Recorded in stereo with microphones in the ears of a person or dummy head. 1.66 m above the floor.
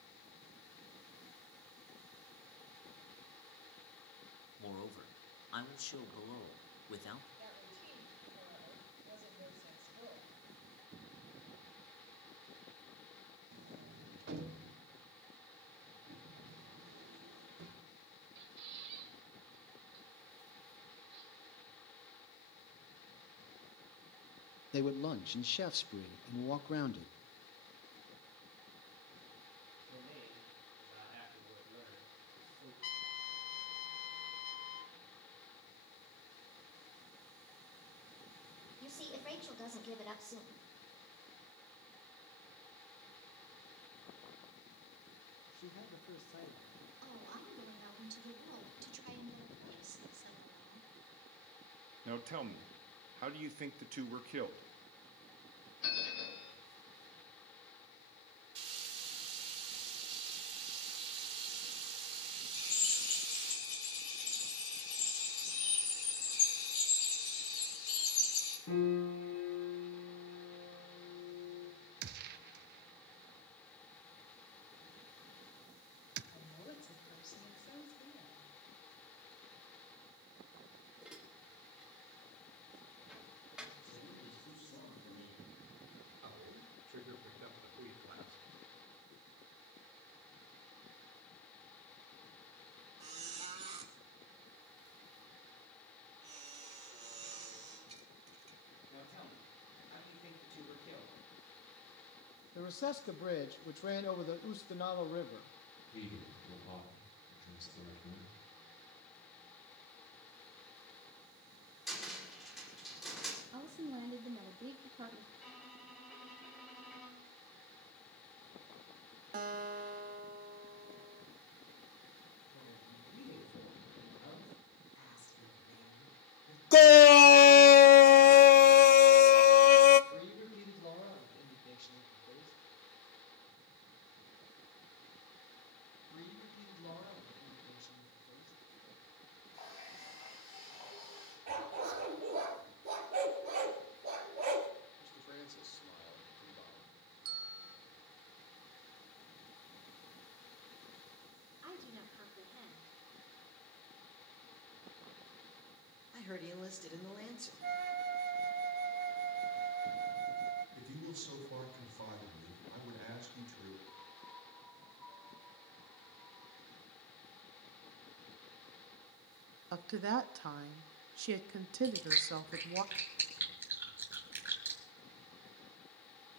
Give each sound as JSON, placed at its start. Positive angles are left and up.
{"t": 4.6, "sound": "a man speaking", "side_deg": 70, "distance_m": 0.9}
{"t": 7.4, "sound": "a woman speaking", "side_deg": -35, "distance_m": 8.0}
{"t": 13.5, "sound": "a sliding door", "side_deg": -65, "distance_m": 1.5}
{"t": 18.4, "sound": "a squeak", "side_deg": -60, "distance_m": 2.5}
{"t": 24.7, "sound": "a man speaking", "side_deg": 50, "distance_m": 0.5}
{"t": 29.9, "sound": "a man speaking", "side_deg": -45, "distance_m": 3.5}
{"t": 32.8, "sound": "a trumpet", "side_deg": 45, "distance_m": 0.7}
{"t": 38.8, "sound": "a woman speaking", "side_deg": 5, "distance_m": 2.5}
{"t": 45.5, "sound": "a man speaking", "side_deg": 70, "distance_m": 1.3}
{"t": 47.0, "sound": "a woman speaking", "side_deg": -70, "distance_m": 3.0}
{"t": 52.0, "sound": "a man speaking", "side_deg": -40, "distance_m": 0.6}
{"t": 55.8, "sound": "a bell", "side_deg": 70, "distance_m": 3.0}
{"t": 58.5, "sound": "frying", "side_deg": -35, "distance_m": 4.0}
{"t": 62.5, "sound": "a drill", "side_deg": 50, "distance_m": 4.5}
{"t": 68.7, "sound": "a piano", "side_deg": 70, "distance_m": 9.0}
{"t": 72.0, "sound": "a gunshot", "side_deg": -55, "distance_m": 0.6}
{"t": 76.3, "sound": "a woman speaking", "side_deg": 30, "distance_m": 3.5}
{"t": 81.0, "sound": "dishes clattering", "side_deg": -5, "distance_m": 1.6}
{"t": 83.8, "sound": "a man speaking", "side_deg": 40, "distance_m": 8.0}
{"t": 86.2, "sound": "a man speaking", "side_deg": -50, "distance_m": 1.9}
{"t": 93.0, "sound": "a squeak", "side_deg": -30, "distance_m": 1.1}
{"t": 98.9, "sound": "a man speaking", "side_deg": 35, "distance_m": 6.5}
{"t": 102.5, "sound": "a man speaking", "side_deg": 50, "distance_m": 0.7}
{"t": 105.9, "sound": "a man speaking", "side_deg": 40, "distance_m": 5.0}
{"t": 111.9, "sound": "a cupboard door", "side_deg": 0, "distance_m": 2.5}
{"t": 113.5, "sound": "a woman speaking", "side_deg": -25, "distance_m": 0.7}
{"t": 115.3, "sound": "a violin", "side_deg": 5, "distance_m": 4.0}
{"t": 119.3, "sound": "a guitar", "side_deg": -40, "distance_m": 1.1}
{"t": 122.5, "sound": "a woman speaking", "side_deg": 75, "distance_m": 8.0}
{"t": 126.7, "sound": "a shout", "side_deg": 45, "distance_m": 0.6}
{"t": 130.1, "sound": "a man speaking", "side_deg": 55, "distance_m": 7.0}
{"t": 136.1, "sound": "a man speaking", "side_deg": 70, "distance_m": 3.5}
{"t": 139.5, "sound": "a running tap", "side_deg": 35, "distance_m": 4.0}
{"t": 141.5, "sound": "a dog barking", "side_deg": -40, "distance_m": 2.0}
{"t": 145.0, "sound": "a man speaking", "side_deg": 45, "distance_m": 2.5}
{"t": 147.2, "sound": "a bell", "side_deg": -85, "distance_m": 1.6}
{"t": 151.6, "sound": "a woman speaking", "side_deg": -15, "distance_m": 5.0}
{"t": 156.1, "sound": "a man speaking", "side_deg": 10, "distance_m": 1.8}
{"t": 157.6, "sound": "a flute", "side_deg": -45, "distance_m": 0.6}
{"t": 160.8, "sound": "a man speaking", "side_deg": -75, "distance_m": 3.5}
{"t": 163.9, "sound": "a piano", "side_deg": 10, "distance_m": 7.0}
{"t": 169.7, "sound": "a woman speaking", "side_deg": -55, "distance_m": 0.5}
{"t": 171.8, "sound": "chewing", "side_deg": -10, "distance_m": 2.0}